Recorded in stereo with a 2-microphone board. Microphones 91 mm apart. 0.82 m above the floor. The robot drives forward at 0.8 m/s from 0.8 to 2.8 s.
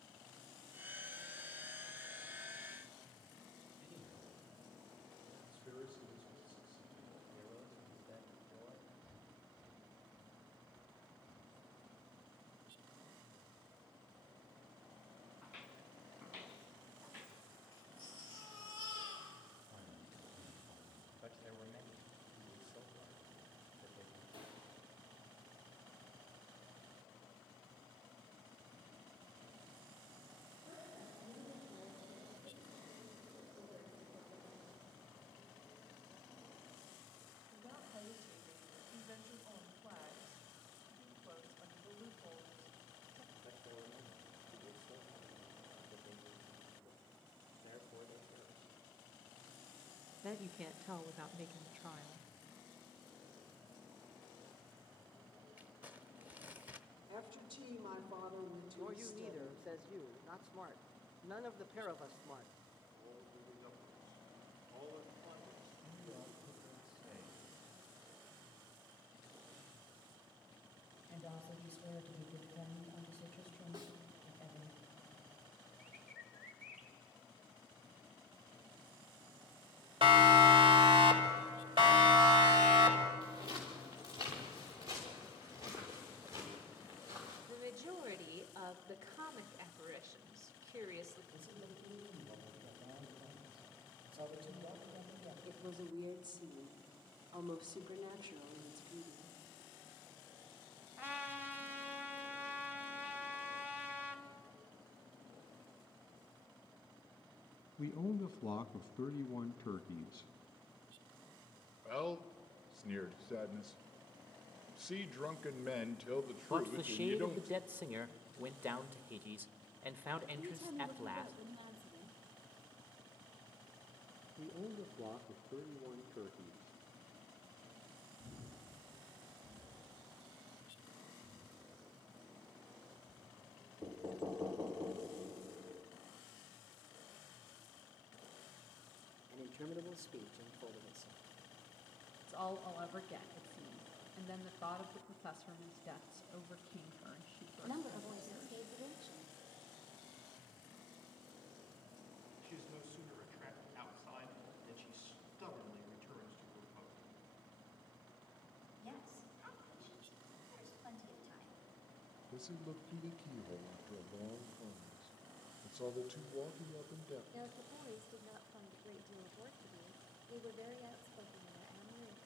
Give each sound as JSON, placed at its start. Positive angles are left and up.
{"t": 3.8, "sound": "a man speaking", "side_deg": -15, "distance_m": 2.0}
{"t": 7.3, "sound": "a man speaking", "side_deg": -40, "distance_m": 3.0}
{"t": 9.0, "sound": "breathing", "side_deg": -10, "distance_m": 1.6}
{"t": 15.4, "sound": "footsteps", "side_deg": -20, "distance_m": 4.0}
{"t": 17.7, "sound": "a baby crying", "side_deg": -75, "distance_m": 9.5}
{"t": 19.7, "sound": "a man speaking", "side_deg": -40, "distance_m": 4.5}
{"t": 21.1, "sound": "a man speaking", "side_deg": -10, "distance_m": 2.0}
{"t": 24.3, "sound": "a gunshot", "side_deg": -70, "distance_m": 3.5}
{"t": 30.6, "sound": "a woman speaking", "side_deg": -60, "distance_m": 9.5}
{"t": 37.5, "sound": "a woman speaking", "side_deg": -25, "distance_m": 1.8}
{"t": 43.3, "sound": "a man speaking", "side_deg": -65, "distance_m": 3.0}
{"t": 50.2, "sound": "a woman speaking", "side_deg": -10, "distance_m": 0.6}
{"t": 55.6, "sound": "crumpling", "side_deg": -20, "distance_m": 0.8}
{"t": 57.1, "sound": "a woman speaking", "side_deg": -65, "distance_m": 2.5}
{"t": 58.8, "sound": "a man speaking", "side_deg": -10, "distance_m": 0.6}
{"t": 63.0, "sound": "a man speaking", "side_deg": -50, "distance_m": 2.5}
{"t": 65.8, "sound": "a man speaking", "side_deg": -15, "distance_m": 4.5}
{"t": 71.1, "sound": "a woman speaking", "side_deg": 15, "distance_m": 4.0}
{"t": 73.7, "sound": "a snare drum", "side_deg": -45, "distance_m": 2.0}
{"t": 75.8, "sound": "a bird", "side_deg": -10, "distance_m": 2.5}
{"t": 80.0, "sound": "a siren", "side_deg": -80, "distance_m": 2.5}
{"t": 83.2, "sound": "footsteps", "side_deg": -50, "distance_m": 5.0}
{"t": 87.5, "sound": "a woman speaking", "side_deg": -35, "distance_m": 1.1}
{"t": 91.3, "sound": "a man speaking", "side_deg": -80, "distance_m": 3.5}
{"t": 95.5, "sound": "a woman speaking", "side_deg": -55, "distance_m": 1.6}
{"t": 101.0, "sound": "a trumpet", "side_deg": -20, "distance_m": 2.0}
{"t": 107.8, "sound": "a man speaking", "side_deg": 30, "distance_m": 0.6}
{"t": 111.8, "sound": "a man speaking", "side_deg": -5, "distance_m": 0.5}
{"t": 116.5, "sound": "a man speaking", "side_deg": -20, "distance_m": 0.7}
{"t": 120.4, "sound": "a woman speaking", "side_deg": -70, "distance_m": 1.1}
{"t": 124.4, "sound": "a man speaking", "side_deg": -25, "distance_m": 0.7}
{"t": 128.2, "sound": "breathing", "side_deg": -55, "distance_m": 4.5}
{"t": 133.8, "sound": "knocking", "side_deg": -35, "distance_m": 0.6}
{"t": 139.3, "sound": "a man speaking", "side_deg": -30, "distance_m": 1.1}
{"t": 142.3, "sound": "a woman speaking", "side_deg": 10, "distance_m": 0.8}
{"t": 147.6, "sound": "a woman speaking", "side_deg": -50, "distance_m": 1.1}
{"t": 152.4, "sound": "a man speaking", "side_deg": -25, "distance_m": 3.0}
{"t": 158.8, "sound": "a woman speaking", "side_deg": -35, "distance_m": 6.0}
{"t": 162.3, "sound": "a man speaking", "side_deg": -10, "distance_m": 1.0}
{"t": 167.3, "sound": "a woman speaking", "side_deg": -35, "distance_m": 0.7}